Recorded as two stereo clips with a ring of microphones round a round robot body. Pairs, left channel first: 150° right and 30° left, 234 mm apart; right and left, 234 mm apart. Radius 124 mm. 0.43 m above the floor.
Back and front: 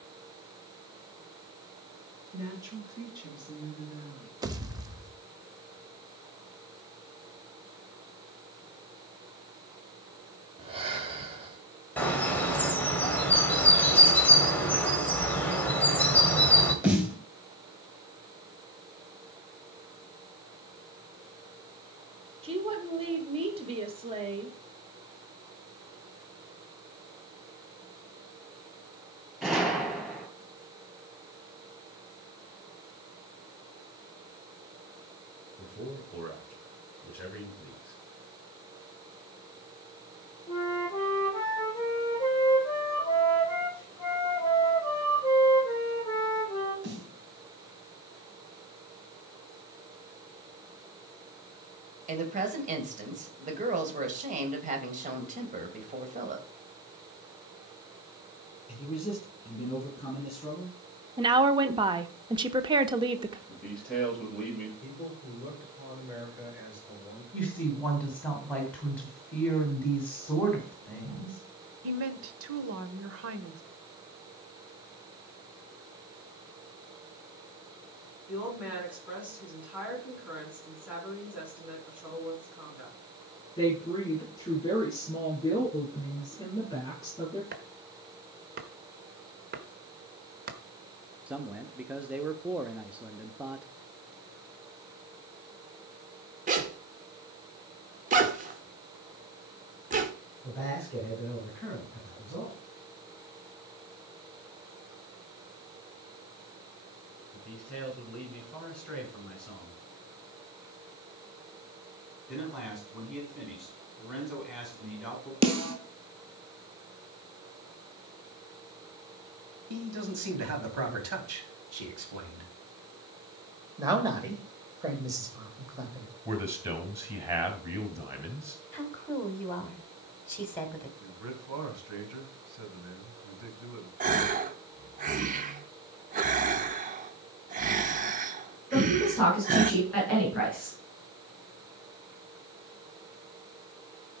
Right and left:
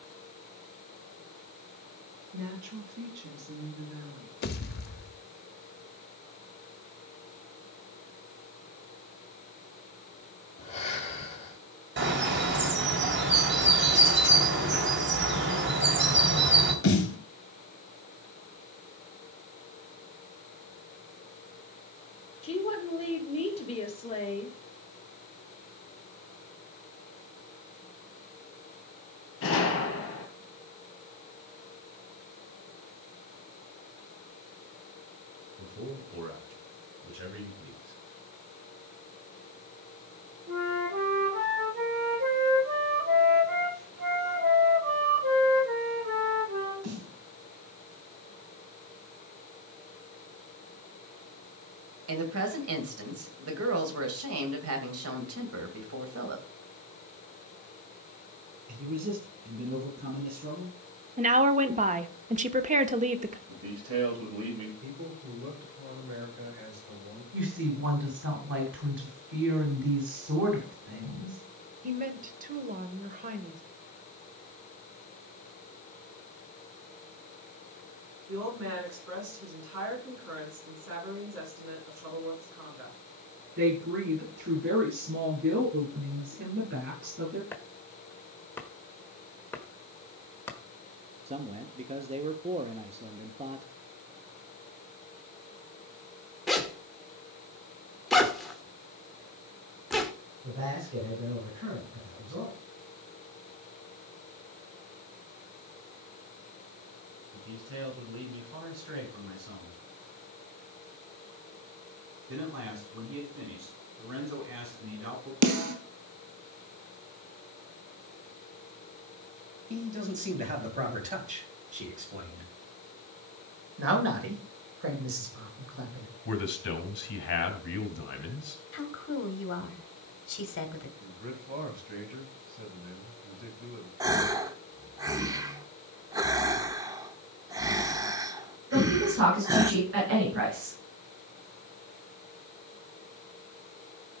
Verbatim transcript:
Natural features in the valley. She wouldn't leave me to be a slave. Before or after, whichever you please. In the present instance, the girls were ashamed of having shown temper before Philip. Can you resist and been overcome in the struggle? An hour went by, and she prepared to leave the... These tales would lead me. People who looked upon America as the one... You see, one does not like to interfere in these sort of things. He meant Toulon, Your Highness. The old man expressed his entire concurrence in Saberine's estimate of Shuttleworth's conduct. They breathed through very small gill openings in the backs of their... Some went because they were poor in Iceland and thought... The basket had been overturned, but that was all. These tales would lead me far astray from my song. Then at last, when he had finished, Lorenzo asked in a doubtful tone, He doesn't seem to have the proper touch, she explained. Now, Naughty, cried Missus Barton, clapping. Were the stones he had real diamonds? How cruel you are, she said with a... In Brick Farm, stranger, said the man, ridiculous. This talk is too cheap at any price.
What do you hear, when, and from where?
2.3 s a woman speaking: 110° left, 5.5 m; by 4.3 s 95° left, 4.5 m
4.4 s a pop: 45° right, 0.9 m
10.6 s breathing: 30° right, 2 m
12.0 s a bird: 130° left, 2 m
16.8 s a snare drum: 55° right, 2 m
22.4 s a woman speaking: 30° right, 1.6 m
29.4 s a gunshot: 60° right, 3.5 m
35.6 s a man speaking: 125° left, 6.5 m
40.5 s a flute: 140° left, 8.5 m
46.8 s a snare drum: 75° left, 2.5 m
52.1 s a woman speaking: 85° left, 2.5 m
58.7 s a man speaking: 140° left, 5 m
61.2 s a woman speaking: 80° left, 1.0 m
63.5 s a man speaking: 125° left, 9 m
64.8 s a man speaking: 115° left, 8.5 m
67.3 s a woman speaking: 125° left, 2.5 m
71.8 s a woman speaking: 40° left, 1.4 m
78.3 s a woman speaking: 115° left, 5.5 m
83.6 s a woman speaking: 135° left, 8.5 m
87.5 s chopping: 10° right, 1.3 m
91.3 s a man speaking: 110° left, 0.8 m
96.5 s a zipper: straight ahead, 1.5 m
100.4 s a man speaking: 125° left, 5.5 m
107.3 s a man speaking: 125° left, 6.5 m
112.3 s a man speaking: 120° left, 4.5 m
115.4 s a snare drum: 100° left, 1.7 m
119.7 s a man speaking: 30° left, 3.5 m
123.8 s a man speaking: 105° left, 1.9 m
126.2 s a man speaking: 50° right, 2.5 m
128.7 s a woman speaking: 70° right, 1.5 m
131.0 s a man speaking: 35° left, 2.5 m
134.0 s a gasp: 25° left, 0.8 m
138.7 s a woman speaking: 125° left, 6 m